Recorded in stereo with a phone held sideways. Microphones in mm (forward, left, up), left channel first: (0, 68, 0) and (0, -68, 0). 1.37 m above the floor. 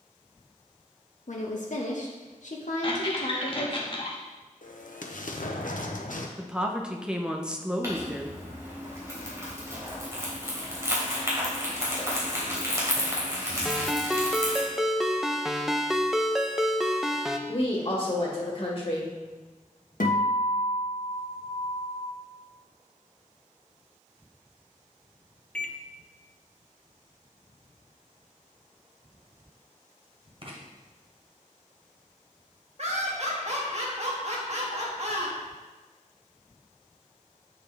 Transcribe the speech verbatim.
When it was finished, she climbed to the top of her tree. The poverty came on slowly then. We also went to the country.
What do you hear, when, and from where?
1.3 s a woman speaking: 65° left (ahead or behind), 1.0 m
2.8 s a squeak: 40° left (ahead or behind), 1.3 m
4.6 s an explosion: 75° left (ahead or behind), 0.8 m
6.4 s a woman speaking: 5° right (ahead or behind), 0.9 m
7.8 s crumpling: 20° right (ahead or behind), 3 m
13.7 s a ringtone: 5° right (ahead or behind), 0.5 m
17.5 s a woman speaking: 50° left (ahead or behind), 1.6 m
20.0 s a guitar: 80° left, 1.5 m
25.6 s a microwave: 10° left (ahead or behind), 0.6 m
30.4 s writing: 45° right (ahead or behind), 1.6 m
32.8 s laughter: 55° right (ahead or behind), 2.0 m